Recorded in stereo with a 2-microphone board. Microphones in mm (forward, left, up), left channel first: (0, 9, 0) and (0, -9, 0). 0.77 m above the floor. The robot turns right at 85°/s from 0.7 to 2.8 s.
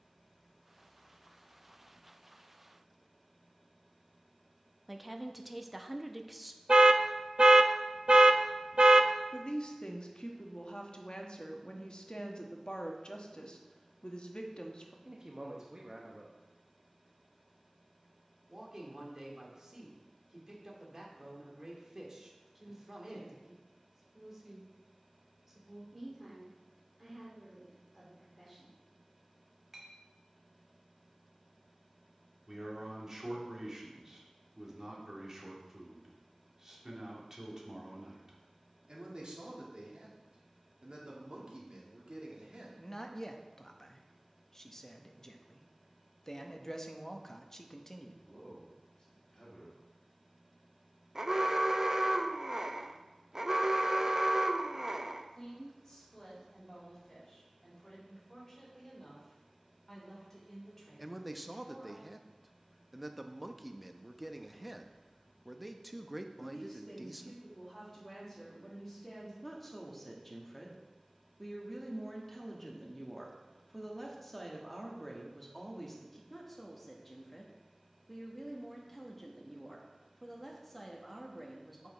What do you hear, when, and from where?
4.9 s a woman speaking: 5° right (ahead or behind), 0.6 m
6.7 s an alarm: 55° right (ahead or behind), 0.5 m
9.3 s a woman speaking: 60° left (ahead or behind), 1.0 m
15.1 s a man speaking: 30° right (ahead or behind), 0.8 m
18.5 s a man speaking: 35° right (ahead or behind), 1.7 m
22.6 s a woman speaking: 15° right (ahead or behind), 1.7 m
25.9 s a woman speaking: centre (ahead or behind), 2.5 m
29.7 s a clink: 15° right (ahead or behind), 1.1 m
32.5 s a man speaking: 25° right (ahead or behind), 1.9 m
38.9 s a man speaking: 50° right (ahead or behind), 1.9 m
42.8 s a man speaking: 25° left (ahead or behind), 0.7 m
48.0 s a man speaking: 35° left (ahead or behind), 2.5 m
51.1 s an alarm: 25° right (ahead or behind), 0.5 m
55.3 s a woman speaking: 25° left (ahead or behind), 3.5 m
58.1 s a woman speaking: 15° left (ahead or behind), 3 m
61.0 s a man speaking: centre (ahead or behind), 0.5 m
66.4 s a woman speaking: 15° left (ahead or behind), 1.6 m
69.4 s a woman speaking: 10° left (ahead or behind), 1.2 m
76.3 s a woman speaking: 10° left (ahead or behind), 1.0 m